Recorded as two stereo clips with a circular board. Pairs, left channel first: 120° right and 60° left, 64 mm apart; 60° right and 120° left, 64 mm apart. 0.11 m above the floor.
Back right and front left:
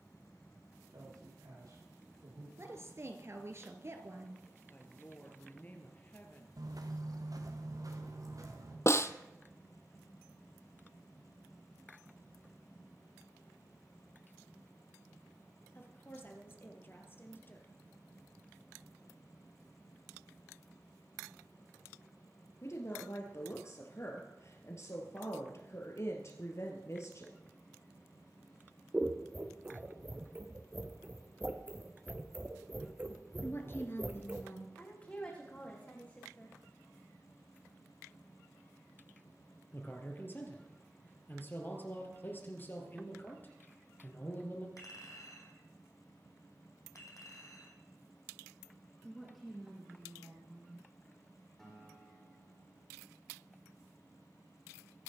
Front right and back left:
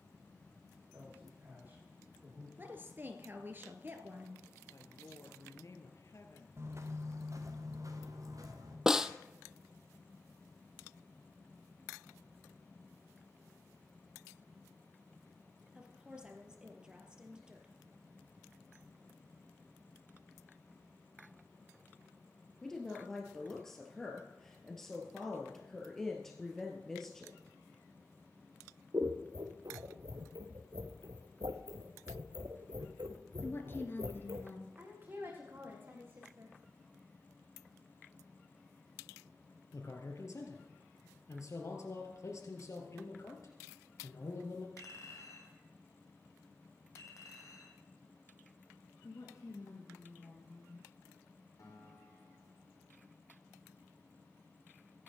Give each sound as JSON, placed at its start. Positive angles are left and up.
{"t": 0.9, "sound": "a man speaking", "azimuth_deg": 55, "distance_m": 6.5}
{"t": 2.6, "sound": "a woman speaking", "azimuth_deg": 75, "distance_m": 2.0}
{"t": 4.7, "sound": "a woman speaking", "azimuth_deg": -65, "distance_m": 2.0}
{"t": 6.6, "sound": "footsteps", "azimuth_deg": 75, "distance_m": 2.0}
{"t": 8.9, "sound": "a snare drum", "azimuth_deg": -160, "distance_m": 0.7}
{"t": 15.8, "sound": "a woman speaking", "azimuth_deg": -165, "distance_m": 2.0}
{"t": 22.6, "sound": "a woman speaking", "azimuth_deg": -140, "distance_m": 2.0}
{"t": 28.9, "sound": "scissors", "azimuth_deg": 125, "distance_m": 1.9}
{"t": 33.4, "sound": "a woman speaking", "azimuth_deg": -95, "distance_m": 1.6}
{"t": 34.8, "sound": "a woman speaking", "azimuth_deg": 175, "distance_m": 6.5}
{"t": 39.7, "sound": "a man speaking", "azimuth_deg": -70, "distance_m": 3.0}
{"t": 44.8, "sound": "a clink", "azimuth_deg": -95, "distance_m": 3.0}
{"t": 49.0, "sound": "a woman speaking", "azimuth_deg": -30, "distance_m": 6.0}
{"t": 51.6, "sound": "a guitar", "azimuth_deg": -35, "distance_m": 6.0}